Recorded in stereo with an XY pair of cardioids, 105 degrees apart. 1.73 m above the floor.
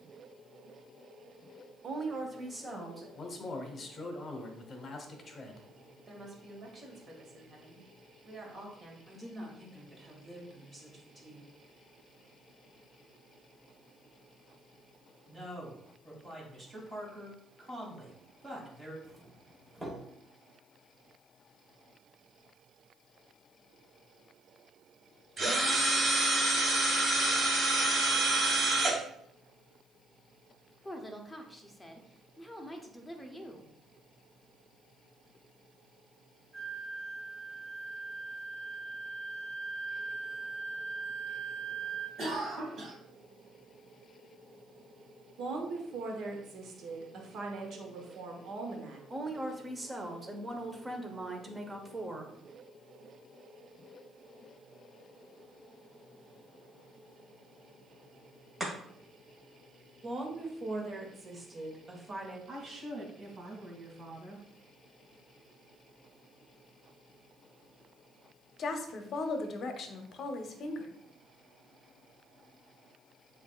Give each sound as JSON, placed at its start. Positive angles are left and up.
{"t": 1.8, "sound": "a woman speaking", "azimuth_deg": -50, "distance_m": 0.8}
{"t": 3.1, "sound": "a man speaking", "azimuth_deg": 45, "distance_m": 0.9}
{"t": 6.1, "sound": "a woman speaking", "azimuth_deg": -40, "distance_m": 1.7}
{"t": 9.1, "sound": "a woman speaking", "azimuth_deg": -25, "distance_m": 2.5}
{"t": 15.3, "sound": "a man speaking", "azimuth_deg": -20, "distance_m": 2.5}
{"t": 19.0, "sound": "a doorbell", "azimuth_deg": -10, "distance_m": 1.4}
{"t": 25.4, "sound": "a drill", "azimuth_deg": -40, "distance_m": 1.9}
{"t": 30.9, "sound": "a woman speaking", "azimuth_deg": 10, "distance_m": 0.8}
{"t": 36.5, "sound": "a flute", "azimuth_deg": 10, "distance_m": 1.6}
{"t": 42.2, "sound": "a cough", "azimuth_deg": -55, "distance_m": 1.7}
{"t": 45.4, "sound": "a woman speaking", "azimuth_deg": -65, "distance_m": 1.1}
{"t": 49.1, "sound": "a woman speaking", "azimuth_deg": -15, "distance_m": 0.9}
{"t": 58.6, "sound": "chopping", "azimuth_deg": -20, "distance_m": 1.7}
{"t": 60.0, "sound": "a woman speaking", "azimuth_deg": -35, "distance_m": 1.3}
{"t": 62.5, "sound": "a woman speaking", "azimuth_deg": -45, "distance_m": 2.0}
{"t": 68.6, "sound": "a woman speaking", "azimuth_deg": 60, "distance_m": 0.7}